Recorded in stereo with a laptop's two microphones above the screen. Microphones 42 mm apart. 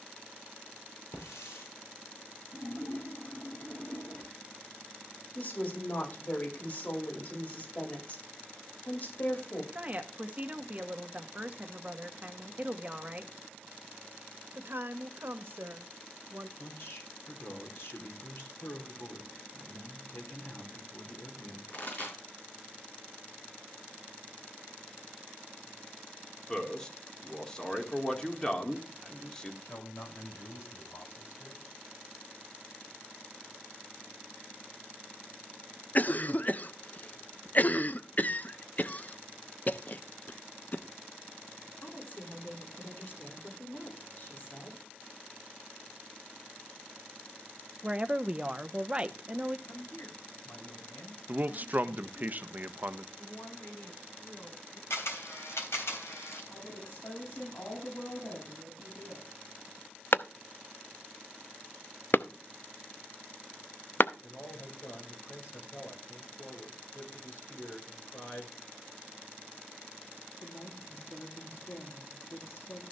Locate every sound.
1.1 s a hiss: 85° left, 6 m
2.5 s a splash: 40° left (ahead or behind), 4.5 m
5.3 s a woman speaking: 40° left (ahead or behind), 5 m
9.7 s a woman speaking: 30° right (ahead or behind), 1.6 m
14.6 s a woman speaking: 55° right (ahead or behind), 1.1 m
16.6 s a man speaking: 70° left (ahead or behind), 3 m
21.7 s a pop: 45° left (ahead or behind), 5.5 m
26.5 s a man speaking: 20° left (ahead or behind), 2.5 m
29.6 s a man speaking: 80° left, 7.5 m
36.0 s a cough: 45° left (ahead or behind), 0.6 m
41.8 s a woman speaking: 50° left (ahead or behind), 2.5 m
47.8 s a woman speaking: 20° right (ahead or behind), 0.7 m
49.7 s a man speaking: 85° left, 7 m
51.3 s a man speaking: 40° right (ahead or behind), 0.6 m
53.2 s a woman speaking: 65° left (ahead or behind), 8.5 m
54.9 s a camera shutter: 85° left, 3 m
56.5 s a woman speaking: 50° left (ahead or behind), 6 m
60.1 s a clap: 55° left (ahead or behind), 0.6 m
64.2 s a man speaking: 65° left (ahead or behind), 4.5 m
70.4 s a woman speaking: 65° left (ahead or behind), 1.7 m